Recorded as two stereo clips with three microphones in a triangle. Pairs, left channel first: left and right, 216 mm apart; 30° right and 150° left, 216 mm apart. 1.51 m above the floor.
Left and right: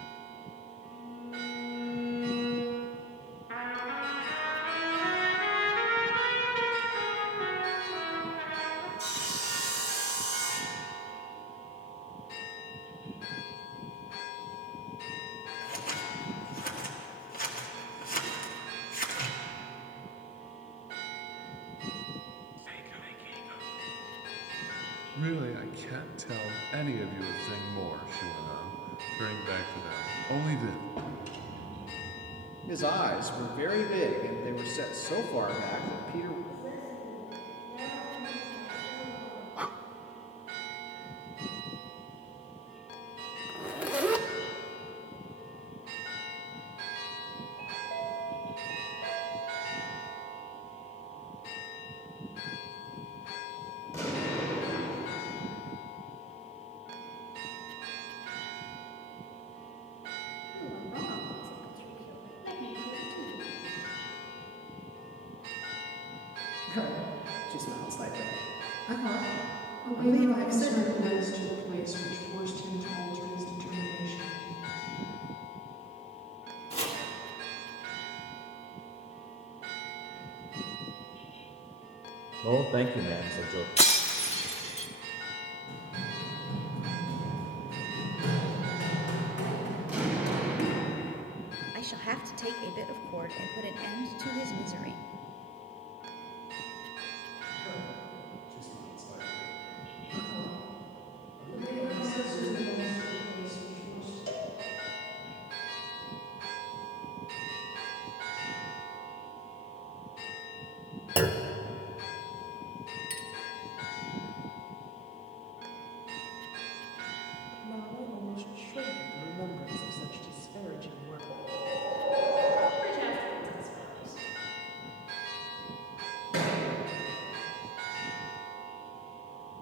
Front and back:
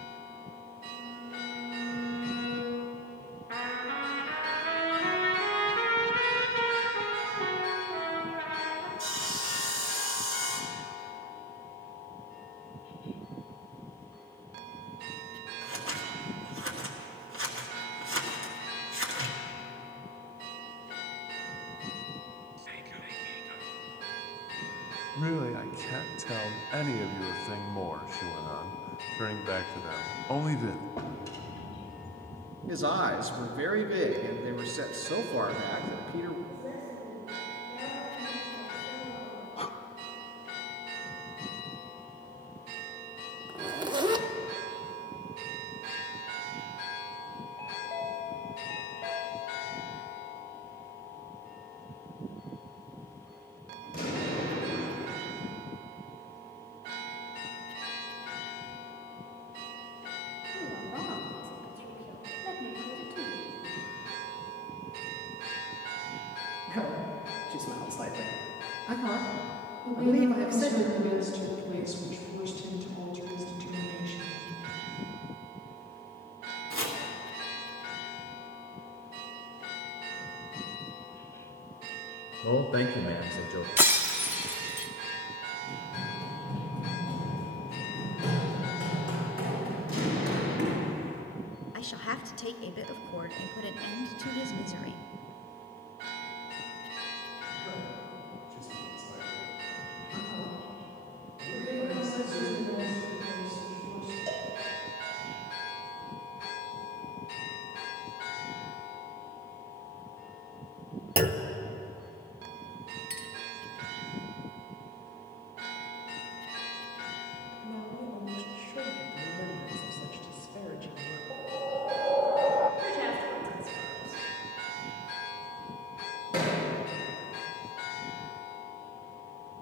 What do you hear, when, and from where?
0.9 s a violin: 125° left, 2.5 m
3.5 s a trumpet: 115° left, 2.5 m
9.0 s sawing: 130° left, 1.7 m
15.6 s scissors: 135° left, 1.4 m
22.6 s whispering: 170° right, 0.8 m
25.1 s a man speaking: 105° right, 0.6 m
31.0 s a drawer: 45° left, 1.9 m
32.7 s a man speaking: 140° left, 1.1 m
36.5 s a woman speaking: 65° left, 5 m
39.6 s breathing: 10° right, 0.5 m
43.5 s a zipper: 165° right, 0.7 m
47.6 s a chime: 45° left, 2.5 m
53.9 s an explosion: 15° left, 3 m
60.5 s a woman speaking: 70° left, 3 m
66.7 s a man speaking: 65° left, 3 m
69.8 s a woman speaking: 10° left, 5 m
76.7 s chopping: 150° left, 1.9 m
82.4 s a man speaking: 25° right, 0.6 m
83.8 s breaking glass: 80° left, 1.1 m
85.7 s running footsteps: 75° left, 4 m; by 90.8 s 125° left, 3.5 m
89.8 s an explosion: 5° right, 1.8 m
91.7 s a woman speaking: 40° right, 0.6 m
97.5 s a man speaking: 45° left, 6 m
101.5 s a woman speaking: 70° left, 7 m
104.3 s a cowbell: 75° left, 2.5 m
111.2 s a clunk: 170° right, 0.8 m
113.1 s a clink: 125° left, 1.1 m
117.5 s a woman speaking: 20° left, 2 m
121.3 s a whoosh: 135° right, 0.8 m
122.8 s a woman speaking: 70° left, 5.5 m
126.3 s a thud: 80° left, 6.5 m